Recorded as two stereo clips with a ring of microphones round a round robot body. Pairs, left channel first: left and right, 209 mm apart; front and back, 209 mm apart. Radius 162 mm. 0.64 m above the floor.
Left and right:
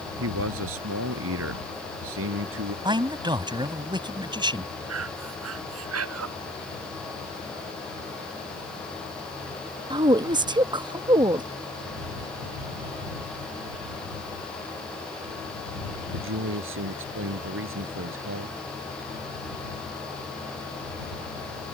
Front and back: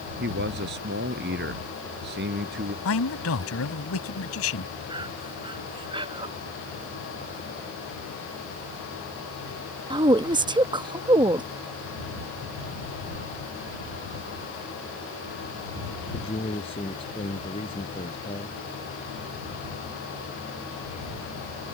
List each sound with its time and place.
0.2 s a man speaking: 125° right
2.9 s a man speaking: 20° right
4.9 s breathing: 105° right
9.9 s a woman speaking: 135° right
16.1 s a man speaking: 70° right